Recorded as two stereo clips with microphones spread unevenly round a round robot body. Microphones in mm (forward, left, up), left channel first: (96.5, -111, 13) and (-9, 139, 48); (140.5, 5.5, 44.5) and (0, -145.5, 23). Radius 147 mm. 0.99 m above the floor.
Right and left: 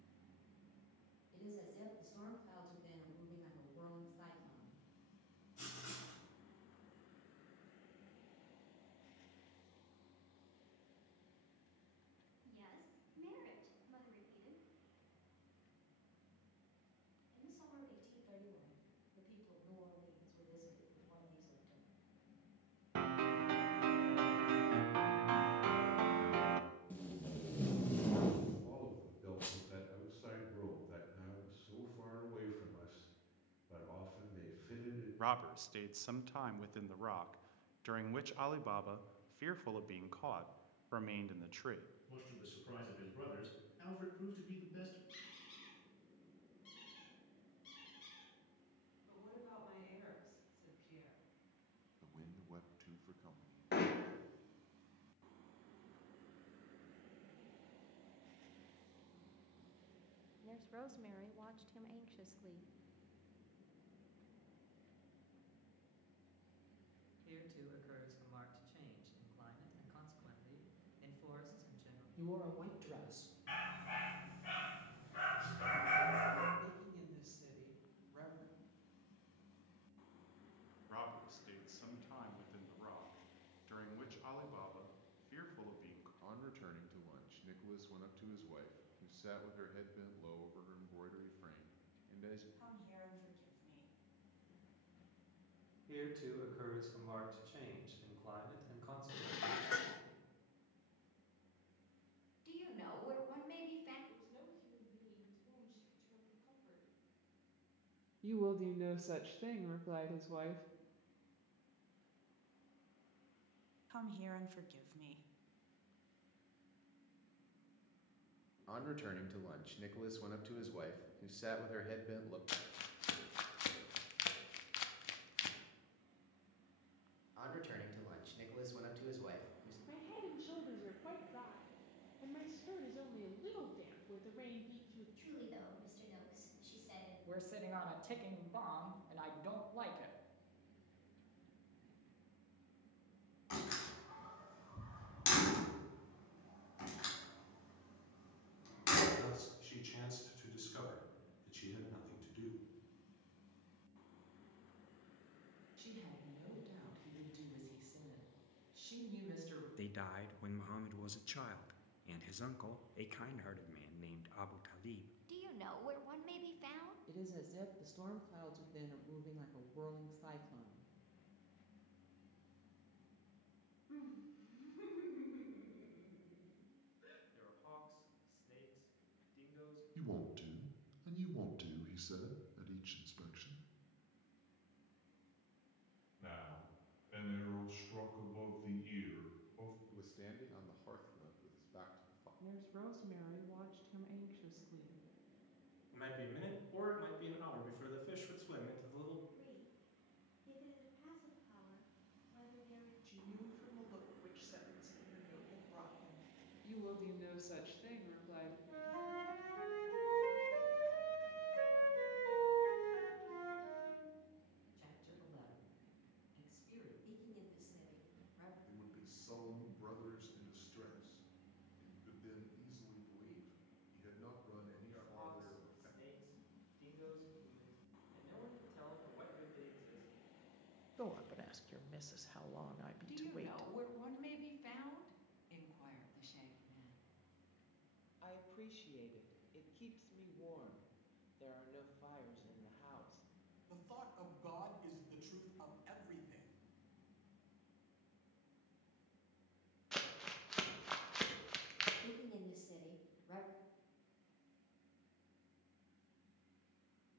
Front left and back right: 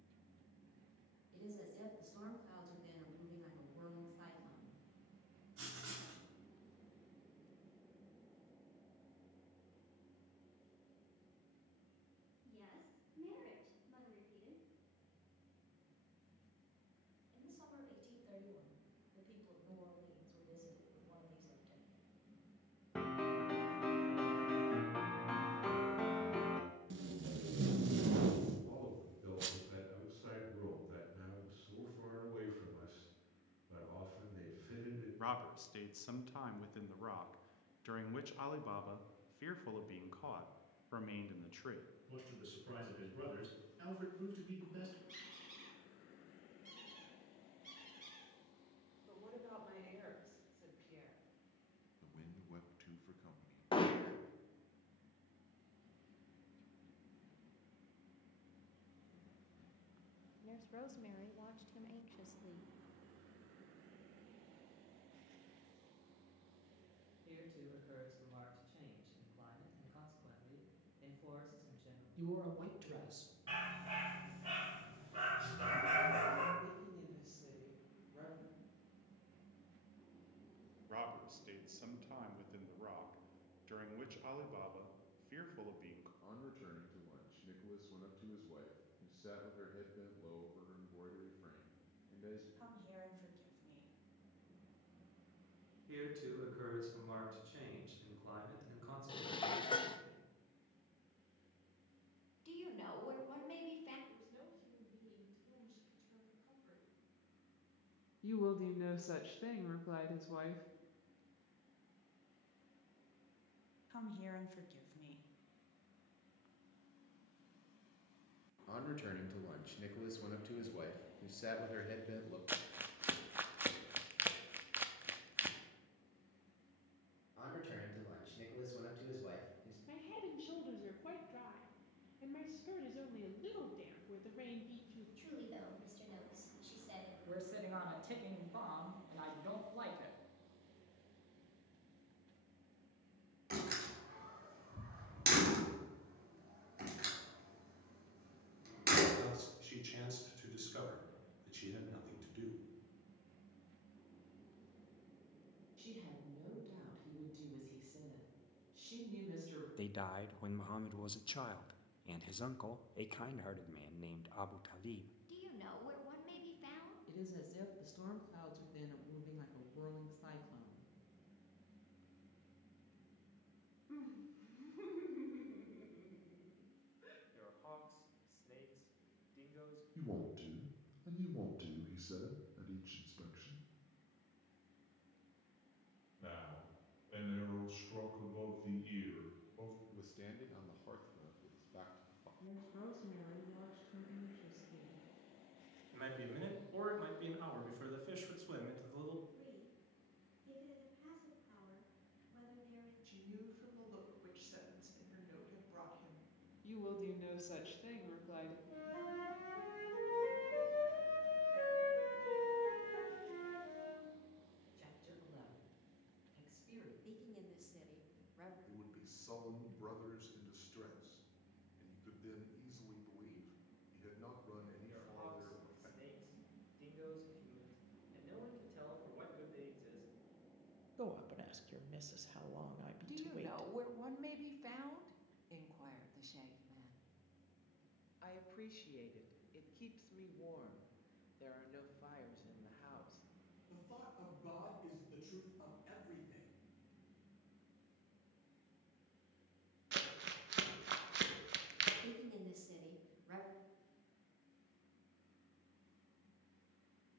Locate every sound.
1.3 s a woman speaking: 130° right, 4.5 m
5.6 s writing: 130° right, 3 m
12.4 s a woman speaking: 135° left, 1.5 m
17.3 s a woman speaking: 70° right, 5 m
22.9 s a piano: 135° left, 0.5 m
26.9 s tape being pulled: 145° right, 0.6 m
28.6 s a man speaking: 155° right, 3 m
35.2 s a man speaking: 80° left, 0.5 m
42.1 s a man speaking: 120° right, 4 m
45.1 s a squeak: 80° right, 3.5 m
49.1 s a woman speaking: 55° right, 4.5 m
52.0 s a man speaking: 30° left, 0.8 m
53.7 s hammering: 20° right, 0.8 m
60.4 s a woman speaking: 15° left, 0.7 m
67.2 s a man speaking: 160° left, 1.4 m
72.2 s a man speaking: 165° right, 1.4 m
73.5 s a dog barking: 70° right, 3.5 m
76.6 s a woman speaking: 155° left, 2 m
80.9 s a man speaking: 90° right, 1.3 m
86.2 s a man speaking: 125° left, 0.7 m
92.6 s a woman speaking: 60° right, 4.5 m
95.9 s a man speaking: 170° right, 2 m
99.1 s dishes clattering: 20° right, 0.6 m
102.5 s a woman speaking: 10° right, 3.5 m
104.1 s a woman speaking: 145° right, 4 m
108.2 s a woman speaking: 40° left, 0.5 m
113.9 s a woman speaking: 85° left, 0.7 m
118.7 s a man speaking: 10° left, 1.1 m
122.5 s crumpling: 50° right, 0.7 m
127.4 s a man speaking: 115° left, 1.9 m
129.9 s a woman speaking: straight ahead, 1.1 m
135.2 s a woman speaking: 70° right, 4.5 m
137.3 s a man speaking: 175° left, 1.0 m
143.5 s a door slam: 90° right, 2.5 m
149.2 s a man speaking: 100° right, 3 m
155.8 s a woman speaking: 170° left, 2.5 m
159.8 s a man speaking: 25° right, 0.6 m
165.3 s a woman speaking: 90° left, 0.8 m
167.1 s a woman speaking: 35° left, 0.8 m
173.9 s laughter: 35° right, 3 m
177.3 s a man speaking: 35° right, 1.7 m
179.9 s a man speaking: 150° left, 1.1 m
186.2 s a man speaking: 15° right, 3.5 m
189.9 s a man speaking: 5° right, 0.9 m
192.4 s a woman speaking: 95° left, 1.0 m
195.9 s a man speaking: 120° right, 1.8 m
199.3 s a woman speaking: 150° right, 3.5 m
203.0 s a woman speaking: 155° right, 2 m
206.6 s a woman speaking: 10° right, 1.5 m
208.7 s a flute: 120° left, 2 m
214.8 s a man speaking: 85° right, 4 m
217.1 s a woman speaking: 45° right, 2 m
218.7 s a man speaking: 30° right, 3 m
224.9 s a man speaking: 90° right, 3.5 m
231.0 s a woman speaking: 145° right, 0.6 m
233.1 s a woman speaking: 60° right, 1.4 m
238.2 s a woman speaking: straight ahead, 1.1 m
243.7 s a man speaking: 110° left, 1.7 m
249.9 s crumpling: 150° right, 0.7 m
252.0 s a woman speaking: 140° right, 1.7 m